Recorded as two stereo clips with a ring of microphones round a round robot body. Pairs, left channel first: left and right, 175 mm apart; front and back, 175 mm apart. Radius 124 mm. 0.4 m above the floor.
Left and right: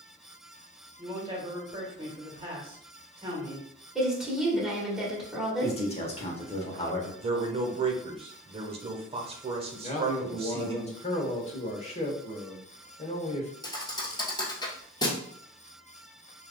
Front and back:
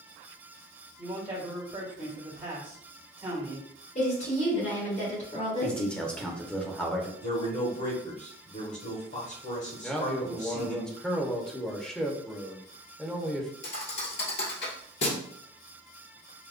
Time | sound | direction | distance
1.0 | a man speaking | 120° right | 1.3 m
4.0 | a woman speaking | 5° right | 1.6 m
5.6 | a man speaking | 80° left | 1.0 m
7.2 | a man speaking | 40° right | 1.0 m
9.8 | a man speaking | 85° left | 0.9 m
13.6 | a thud | 25° left | 1.6 m